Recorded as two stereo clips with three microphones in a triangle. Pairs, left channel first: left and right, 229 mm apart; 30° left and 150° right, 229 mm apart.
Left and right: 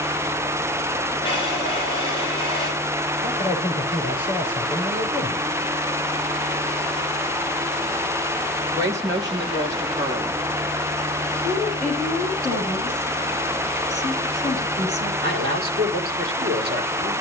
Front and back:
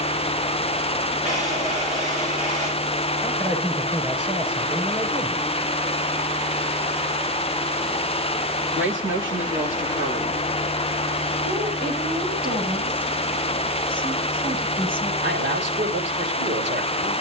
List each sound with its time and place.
1.2 s a drawer: 155° left, 9.5 m
3.2 s a man speaking: 140° left, 7 m
8.8 s a woman speaking: 165° right, 3.5 m
11.4 s a woman speaking: 145° left, 6 m
15.2 s a man speaking: 125° right, 3.5 m